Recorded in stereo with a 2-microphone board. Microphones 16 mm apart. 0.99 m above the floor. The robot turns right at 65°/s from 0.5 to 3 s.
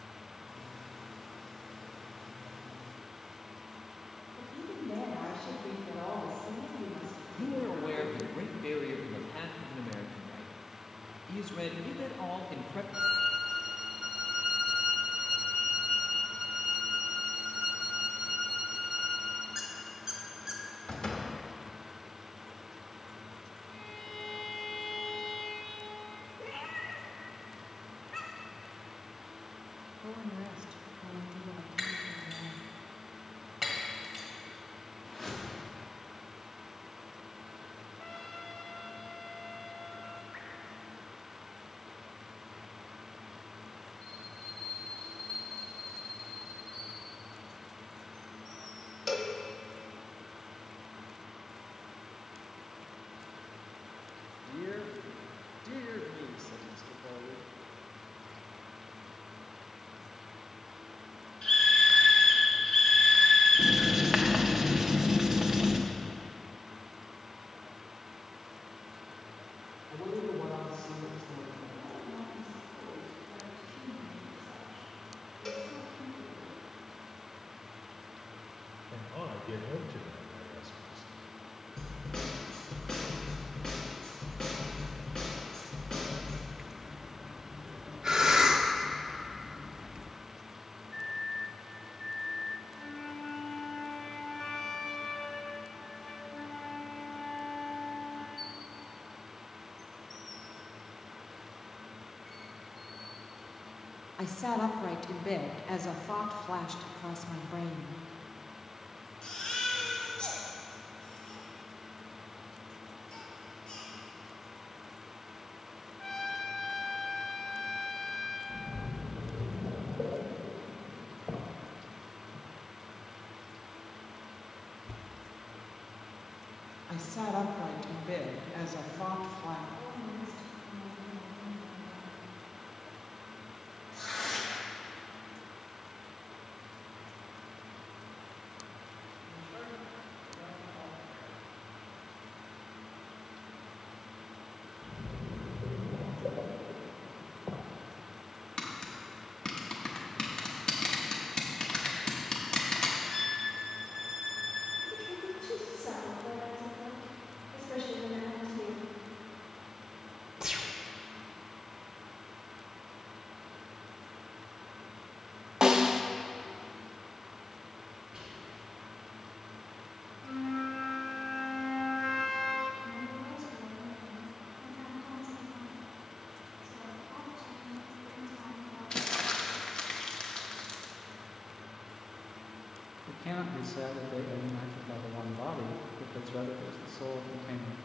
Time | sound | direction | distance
4.3 | a woman speaking | 50° left (ahead or behind) | 3 m
7.3 | a man speaking | 40° left (ahead or behind) | 0.8 m
12.9 | a violin | 65° right (ahead or behind) | 1.4 m
19.6 | a squeak | 30° right (ahead or behind) | 0.8 m
20.9 | a door slam | 80° left | 1.1 m
23.7 | a violin | 55° left (ahead or behind) | 1.9 m
26.4 | a cat meowing | centre (ahead or behind) | 0.7 m
30.0 | a woman speaking | 75° right (ahead or behind) | 0.6 m
31.8 | breaking glass | 5° right (ahead or behind) | 1.4 m
35.0 | a whoosh | 25° left (ahead or behind) | 1.9 m
38.0 | a trumpet | 40° left (ahead or behind) | 0.9 m
40.3 | dripping | 75° right (ahead or behind) | 1.0 m
44.0 | a bell | 60° left (ahead or behind) | 2.5 m
46.7 | a squeak | 20° left (ahead or behind) | 3 m
49.1 | a cowbell | 20° right (ahead or behind) | 0.9 m
54.5 | a woman speaking | 45° left (ahead or behind) | 0.5 m
61.4 | a scream | 80° left | 2.5 m
63.6 | writing | 30° right (ahead or behind) | 0.7 m
69.9 | a woman speaking | 65° left (ahead or behind) | 2.5 m
71.6 | a woman speaking | 5° right (ahead or behind) | 3.5 m
75.5 | a cowbell | 30° left (ahead or behind) | 1.1 m
78.9 | a man speaking | 20° right (ahead or behind) | 0.6 m
81.8 | a snare drum | 40° left (ahead or behind) | 3 m
86.6 | breathing | 50° right (ahead or behind) | 0.6 m
90.9 | a microwave | centre (ahead or behind) | 0.8 m
92.8 | a flute | 45° left (ahead or behind) | 0.8 m
98.4 | a squeak | 10° left (ahead or behind) | 0.6 m
104.2 | a woman speaking | 25° left (ahead or behind) | 0.6 m
109.2 | a baby crying | 80° left | 2 m
116.0 | a trumpet | 10° left (ahead or behind) | 0.6 m
118.5 | a splash | 10° right (ahead or behind) | 0.8 m
124.9 | a thud | 10° left (ahead or behind) | 0.5 m
126.9 | a woman speaking | 30° left (ahead or behind) | 0.9 m
129.7 | a woman speaking | 25° left (ahead or behind) | 3 m
133.9 | tearing paper | 20° left (ahead or behind) | 1.2 m
139.2 | a man speaking | 15° left (ahead or behind) | 2.5 m
144.8 | a splash | 25° left (ahead or behind) | 0.6 m
148.6 | tapping | 65° left (ahead or behind) | 1.0 m
153.1 | a violin | 20° right (ahead or behind) | 2.5 m
154.8 | a woman speaking | 50° left (ahead or behind) | 3 m
160.4 | a gunshot | 45° right (ahead or behind) | 0.8 m
165.6 | a snare drum | 50° right (ahead or behind) | 0.5 m
168.1 | whispering | 55° right (ahead or behind) | 1.4 m
170.2 | a flute | 25° left (ahead or behind) | 0.9 m
172.8 | a woman speaking | 35° right (ahead or behind) | 3 m
178.9 | crumpling | 75° left (ahead or behind) | 0.8 m
183.1 | a man speaking | 30° left (ahead or behind) | 0.7 m